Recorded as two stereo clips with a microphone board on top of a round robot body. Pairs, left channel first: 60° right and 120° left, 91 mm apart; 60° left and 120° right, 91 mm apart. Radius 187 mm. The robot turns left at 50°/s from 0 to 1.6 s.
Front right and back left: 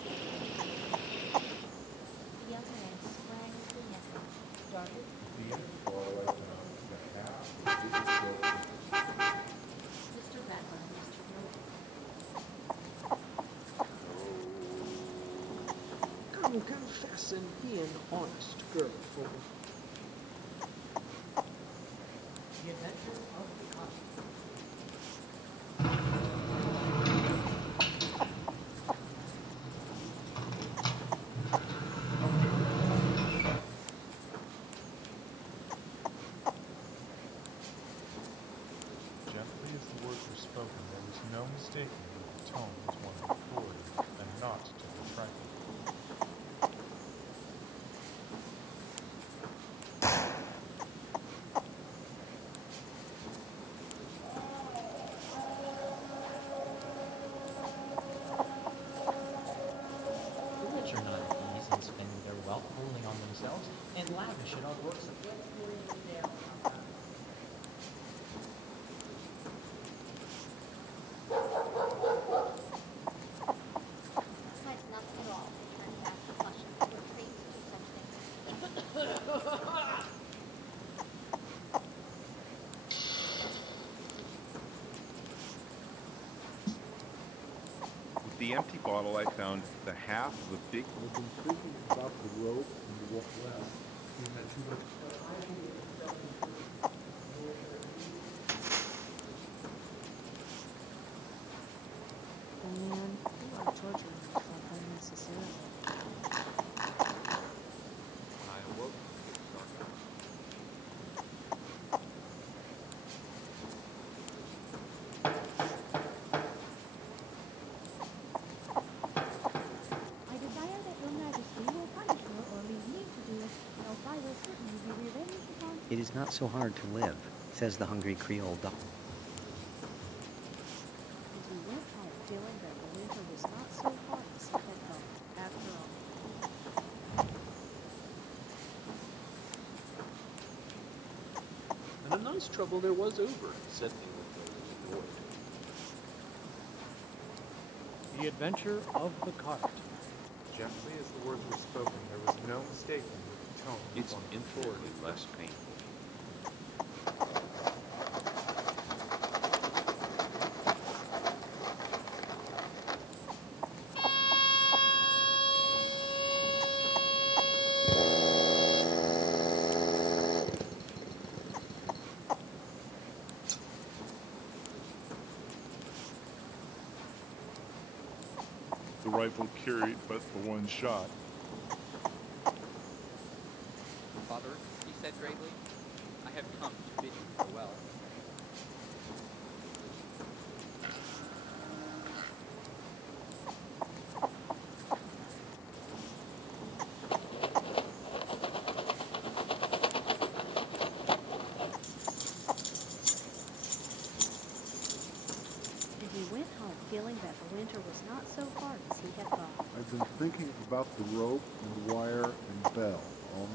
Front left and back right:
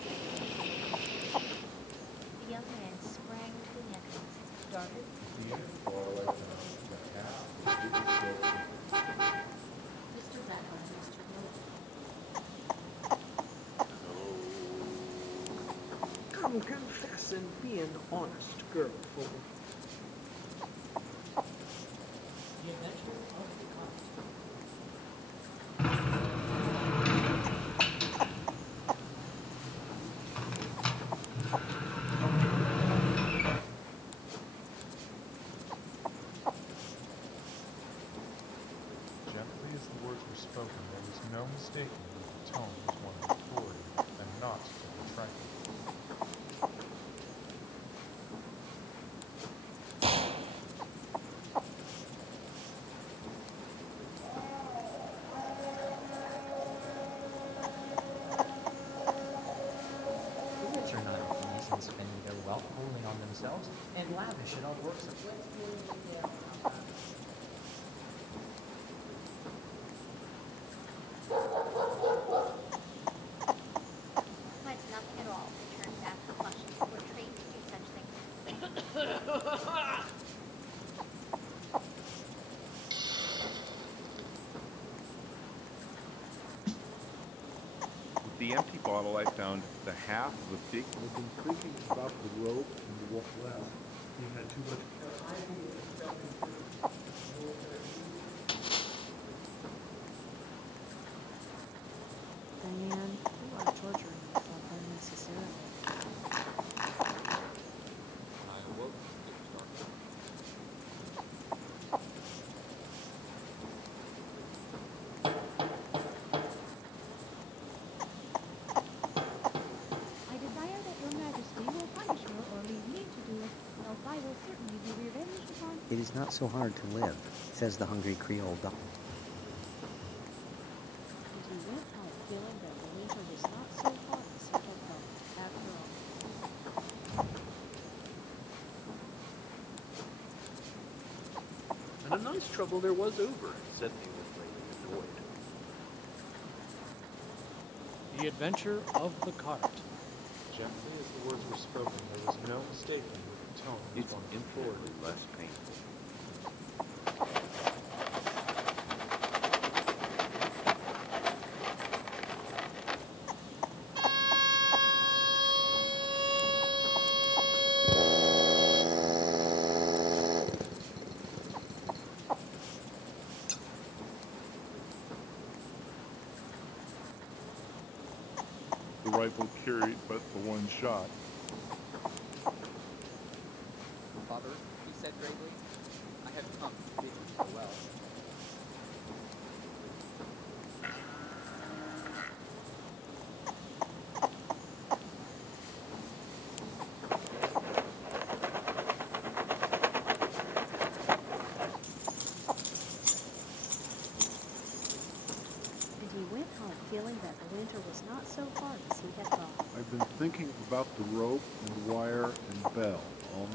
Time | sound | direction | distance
2.4 | a woman speaking | 30° right | 3 m
5.2 | a man speaking | 80° right | 8 m
7.6 | a car horn | 155° right | 3.5 m
10.1 | a woman speaking | 85° right | 4.5 m
13.9 | singing | 35° right | 1.8 m
16.3 | a woman speaking | 120° left | 2 m
22.6 | a man speaking | 125° right | 5 m
25.8 | a sliding door | 20° right | 1.9 m
39.3 | a man speaking | 95° left | 2 m
50.0 | a gunshot | 120° right | 0.9 m
54.2 | a blender | 60° right | 4 m
60.6 | a man speaking | 75° right | 4 m
65.2 | a woman speaking | 80° right | 7.5 m
71.3 | a dog barking | 90° right | 5.5 m
74.6 | a woman speaking | 35° right | 3 m
78.5 | a cough | 35° right | 2.5 m
82.9 | a hiss | 90° right | 0.7 m
86.7 | a snare drum | 40° right | 0.6 m
88.2 | a man speaking | 120° right | 1.1 m
91.0 | a man speaking | 60° right | 2 m
93.3 | a man speaking | 5° right | 5 m
95.0 | a woman speaking | 25° right | 10 m
98.5 | a splash | 60° left | 1.1 m
102.6 | a woman speaking | 75° right | 1.7 m
105.8 | a clap | 5° right | 4 m
108.4 | a man speaking | 120° right | 2 m
115.2 | hammering | 130° right | 3.5 m
120.3 | a woman speaking | 150° left | 1.1 m
125.9 | a man speaking | 45° left | 0.8 m
128.8 | a hiss | 20° right | 7 m
131.3 | a woman speaking | 75° left | 1.2 m
137.0 | a thud | 70° right | 6.5 m
142.0 | a man speaking | 125° left | 1.9 m
148.1 | a man speaking | 25° right | 1.0 m
150.5 | a man speaking | 115° right | 2.5 m
153.9 | a man speaking | 45° left | 1.5 m
157.1 | a rattle | 20° right | 1.1 m
163.9 | a violin | 85° right | 1.0 m
167.8 | a drill | 90° right | 1.5 m
173.5 | scissors | 160° left | 2.5 m
179.0 | a man speaking | 20° left | 0.9 m
184.3 | a man speaking | 165° right | 1.5 m
190.8 | a blender | 130° left | 4 m
197.1 | a rattle | 55° right | 0.5 m
201.8 | keys jangling | 50° right | 5 m
206.0 | a woman speaking | 175° right | 1.4 m
209.7 | a man speaking | 45° right | 1.1 m